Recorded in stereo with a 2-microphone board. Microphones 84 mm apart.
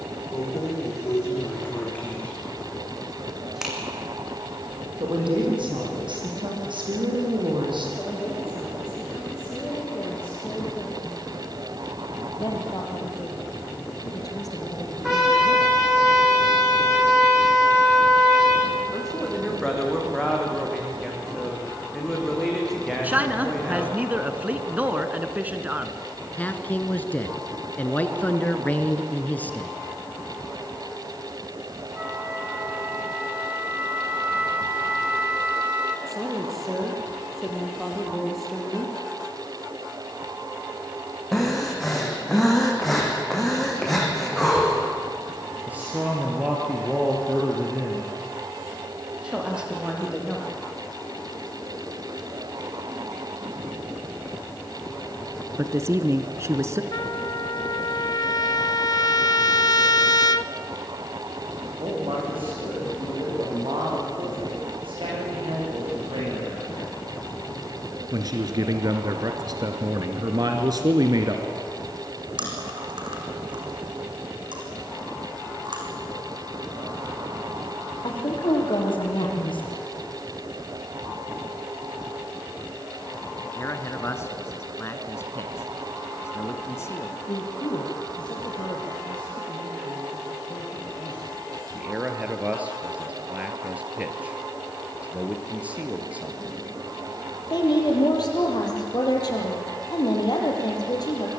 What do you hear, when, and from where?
0.3 s keys jangling: 40° left (ahead or behind), 6 m; by 3.8 s 10° right (ahead or behind), 5 m
5.0 s a woman speaking: 70° right (ahead or behind), 6.5 m
8.0 s a woman speaking: 25° left (ahead or behind), 9.5 m
12.4 s a woman speaking: 45° left (ahead or behind), 4 m
15.0 s a trumpet: 5° right (ahead or behind), 6.5 m
18.9 s a man speaking: 5° left (ahead or behind), 6.5 m
23.0 s a man speaking: 20° right (ahead or behind), 1.4 m
26.4 s a man speaking: 20° left (ahead or behind), 1.6 m
31.9 s a flute: 15° right (ahead or behind), 0.8 m
36.1 s a woman speaking: centre (ahead or behind), 4.5 m
41.3 s breathing: centre (ahead or behind), 5 m
45.7 s a man speaking: 20° right (ahead or behind), 3 m
49.1 s a woman speaking: 10° right (ahead or behind), 5.5 m
55.6 s a woman speaking: 35° right (ahead or behind), 1.2 m
56.9 s a trumpet: 50° left (ahead or behind), 0.7 m
61.8 s a man speaking: 80° right, 8.5 m
68.1 s a man speaking: 50° right (ahead or behind), 1.6 m
72.4 s chewing: 65° right (ahead or behind), 4.5 m
78.0 s a woman speaking: 80° left, 6.5 m
83.4 s a man speaking: 30° left (ahead or behind), 1.9 m
87.3 s a man speaking: 70° left (ahead or behind), 4 m
91.7 s a man speaking: 15° right (ahead or behind), 2.0 m
97.5 s a woman speaking: 55° left (ahead or behind), 4.5 m